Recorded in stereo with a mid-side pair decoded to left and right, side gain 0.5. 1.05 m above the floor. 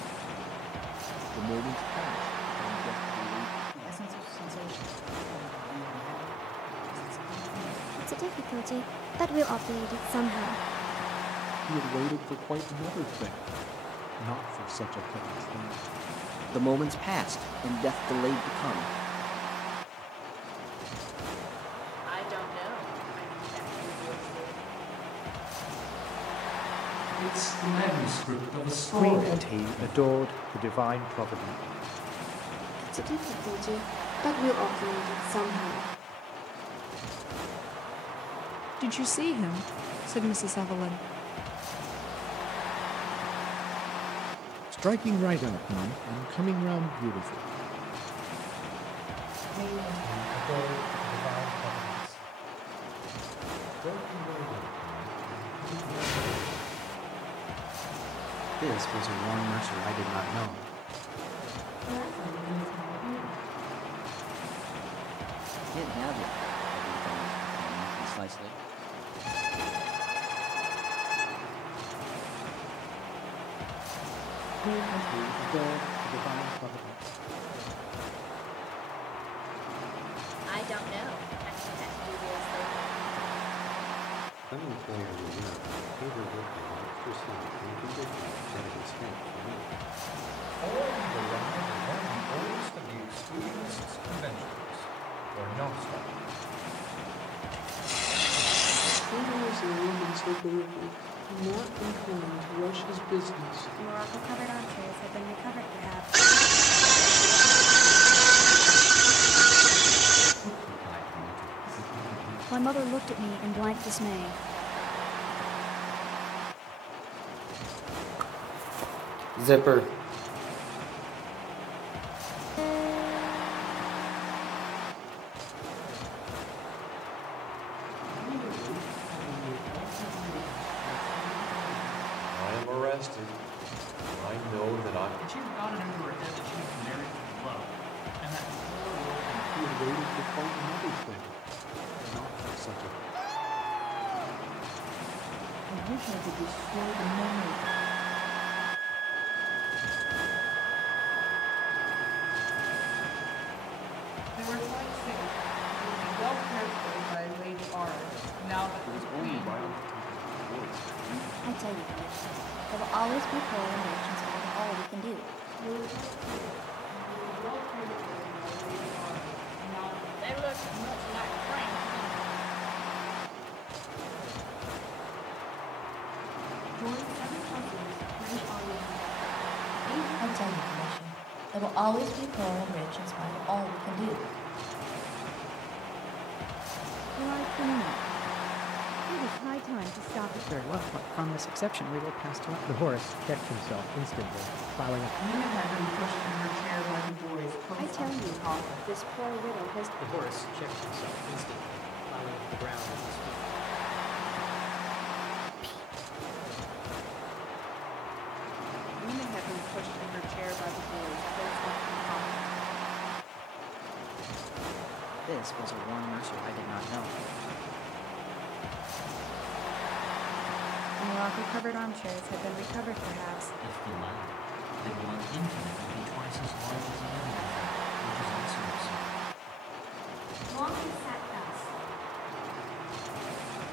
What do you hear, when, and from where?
1.3 s a man speaking: 55° right, 0.7 m; by 4.1 s straight ahead, 2 m
3.7 s a man speaking: 10° right, 8 m
8.0 s a woman speaking: 30° right, 0.5 m
11.7 s a man speaking: 10° left, 1.7 m
16.5 s a man speaking: 10° right, 1.1 m
22.1 s a woman speaking: 30° right, 5 m
27.2 s a man speaking: 65° left, 7.5 m
28.9 s a man speaking: 50° left, 1.3 m
32.8 s a woman speaking: 20° left, 3.5 m
38.8 s a woman speaking: 25° left, 0.8 m
44.7 s a man speaking: 40° right, 0.8 m
49.5 s a man speaking: 55° right, 5.5 m
53.7 s a man speaking: 60° left, 3 m
55.8 s a whoosh: 45° left, 1.7 m
58.6 s a man speaking: 30° right, 3 m
61.9 s a woman speaking: 50° left, 7.5 m
65.7 s a man speaking: 60° right, 2 m
69.2 s a violin: 65° left, 4 m
74.6 s a man speaking: 70° left, 1.6 m
80.5 s a woman speaking: 5° right, 3.5 m
84.5 s a man speaking: 60° left, 2.5 m
90.6 s a man speaking: 30° right, 6.5 m
97.5 s tearing paper: 55° left, 3.5 m
99.1 s a woman speaking: 45° left, 3 m
103.8 s a woman speaking: 30° right, 2.5 m
106.1 s a scream: 40° right, 2.5 m
110.4 s a man speaking: 25° left, 6 m
112.5 s a woman speaking: 10° left, 1.1 m
118.2 s a zipper: 65° right, 1.0 m
122.6 s a guitar: 55° left, 0.8 m
128.1 s a woman speaking: 50° left, 8.5 m
132.2 s a man speaking: 55° right, 5 m
135.2 s a man speaking: 25° left, 7 m
139.6 s a man speaking: 5° left, 3 m
143.1 s a scream: 20° right, 6.5 m
145.7 s a woman speaking: 55° right, 2 m
147.6 s a flute: 45° right, 4 m
154.4 s a woman speaking: 25° left, 8 m
158.9 s a man speaking: 40° left, 2.5 m
161.4 s a woman speaking: 30° right, 2.5 m
165.6 s a woman speaking: 55° left, 8 m
170.2 s a woman speaking: 30° right, 6 m
176.8 s a woman speaking: 20° left, 9.5 m
180.2 s a woman speaking: straight ahead, 5.5 m
187.2 s a woman speaking: 60° right, 0.5 m
190.5 s a man speaking: 20° left, 0.8 m
192.7 s a man speaking: 45° left, 0.6 m
195.2 s a woman speaking: 15° left, 7 m
197.8 s a woman speaking: 20° right, 2 m
200.0 s a man speaking: 50° left, 3 m
205.6 s whispering: 5° left, 2.5 m
209.0 s a woman speaking: straight ahead, 3 m
215.3 s a man speaking: 55° left, 1.1 m
221.0 s a woman speaking: 50° right, 1.6 m
223.6 s a man speaking: 45° left, 7 m
230.5 s a woman speaking: 55° left, 9.5 m